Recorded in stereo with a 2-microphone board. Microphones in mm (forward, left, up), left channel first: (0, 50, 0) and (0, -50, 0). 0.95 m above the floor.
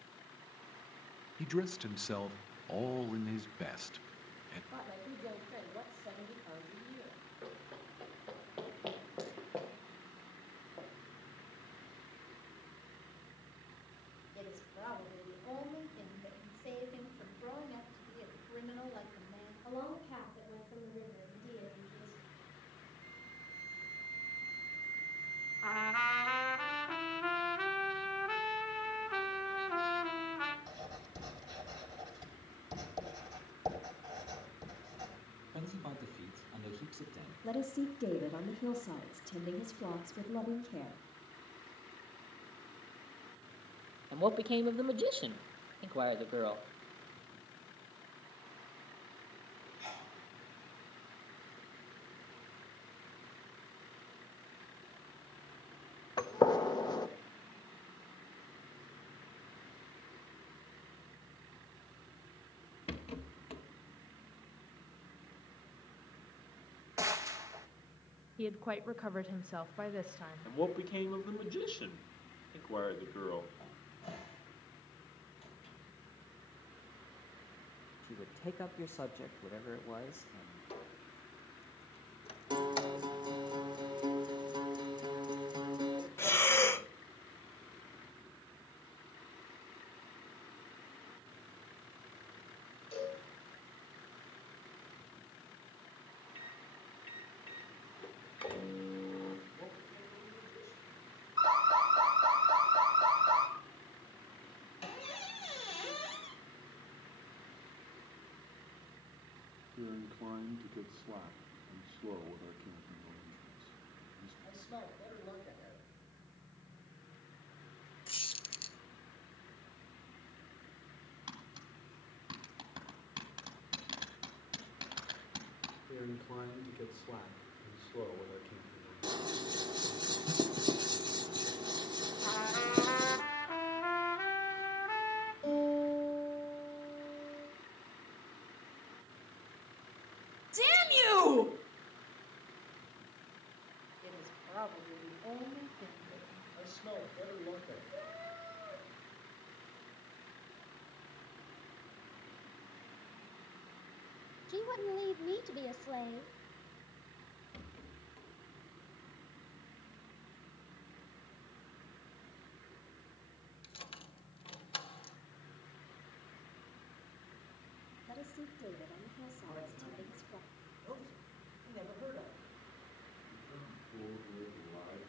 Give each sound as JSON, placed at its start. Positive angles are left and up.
{"t": 1.4, "sound": "a man speaking", "side_deg": 5, "distance_m": 0.7}
{"t": 4.7, "sound": "a woman speaking", "side_deg": -25, "distance_m": 2.5}
{"t": 7.4, "sound": "running footsteps", "side_deg": -15, "distance_m": 4.0}
{"t": 14.3, "sound": "a woman speaking", "side_deg": 65, "distance_m": 5.0}
{"t": 19.6, "sound": "a woman speaking", "side_deg": 80, "distance_m": 5.5}
{"t": 23.0, "sound": "a flute", "side_deg": 40, "distance_m": 1.1}
{"t": 25.6, "sound": "a trumpet", "side_deg": 0, "distance_m": 1.6}
{"t": 30.7, "sound": "writing", "side_deg": -40, "distance_m": 4.5}
{"t": 35.5, "sound": "a man speaking", "side_deg": -80, "distance_m": 1.7}
{"t": 37.4, "sound": "a woman speaking", "side_deg": 55, "distance_m": 1.3}
{"t": 44.1, "sound": "a man speaking", "side_deg": -60, "distance_m": 0.7}
{"t": 49.8, "sound": "a sneeze", "side_deg": -25, "distance_m": 6.0}
{"t": 56.2, "sound": "a gunshot", "side_deg": 45, "distance_m": 0.9}
{"t": 62.9, "sound": "a rattle", "side_deg": 80, "distance_m": 1.1}
{"t": 67.0, "sound": "a gunshot", "side_deg": -30, "distance_m": 0.9}
{"t": 68.4, "sound": "a woman speaking", "side_deg": -10, "distance_m": 0.7}
{"t": 70.5, "sound": "a man speaking", "side_deg": 50, "distance_m": 1.1}
{"t": 73.6, "sound": "a cupboard door", "side_deg": 80, "distance_m": 3.5}
{"t": 78.0, "sound": "a man speaking", "side_deg": 25, "distance_m": 0.6}
{"t": 80.7, "sound": "a squeak", "side_deg": 75, "distance_m": 1.4}
{"t": 82.5, "sound": "a guitar", "side_deg": -50, "distance_m": 0.8}
{"t": 86.2, "sound": "breathing", "side_deg": 25, "distance_m": 0.8}
{"t": 92.9, "sound": "a cowbell", "side_deg": 80, "distance_m": 7.5}
{"t": 96.3, "sound": "a microwave", "side_deg": 65, "distance_m": 2.5}
{"t": 99.5, "sound": "a man speaking", "side_deg": 25, "distance_m": 5.5}
{"t": 101.4, "sound": "an alarm", "side_deg": -45, "distance_m": 3.0}
{"t": 104.8, "sound": "a squeak", "side_deg": 75, "distance_m": 1.7}
{"t": 109.8, "sound": "a man speaking", "side_deg": -60, "distance_m": 0.9}
{"t": 114.4, "sound": "a man speaking", "side_deg": 50, "distance_m": 5.0}
{"t": 118.1, "sound": "a squeak", "side_deg": 65, "distance_m": 0.8}
{"t": 121.3, "sound": "tapping", "side_deg": -50, "distance_m": 2.5}
{"t": 125.9, "sound": "a man speaking", "side_deg": 65, "distance_m": 3.0}
{"t": 129.0, "sound": "scissors", "side_deg": -50, "distance_m": 0.8}
{"t": 132.2, "sound": "a trumpet", "side_deg": 30, "distance_m": 1.6}
{"t": 135.4, "sound": "a guitar", "side_deg": 70, "distance_m": 6.0}
{"t": 140.5, "sound": "a shout", "side_deg": -30, "distance_m": 1.4}
{"t": 144.0, "sound": "a woman speaking", "side_deg": -20, "distance_m": 2.0}
{"t": 146.6, "sound": "a man speaking", "side_deg": 60, "distance_m": 4.0}
{"t": 147.9, "sound": "a cat meowing", "side_deg": -20, "distance_m": 2.5}
{"t": 154.5, "sound": "a woman speaking", "side_deg": 45, "distance_m": 0.7}
{"t": 157.5, "sound": "a rattle", "side_deg": 85, "distance_m": 2.5}
{"t": 163.6, "sound": "keys jangling", "side_deg": 65, "distance_m": 0.8}
{"t": 168.1, "sound": "a woman speaking", "side_deg": 70, "distance_m": 2.0}
{"t": 169.4, "sound": "a man speaking", "side_deg": 25, "distance_m": 7.5}
{"t": 170.8, "sound": "a man speaking", "side_deg": -35, "distance_m": 3.5}
{"t": 173.3, "sound": "a man speaking", "side_deg": 85, "distance_m": 7.5}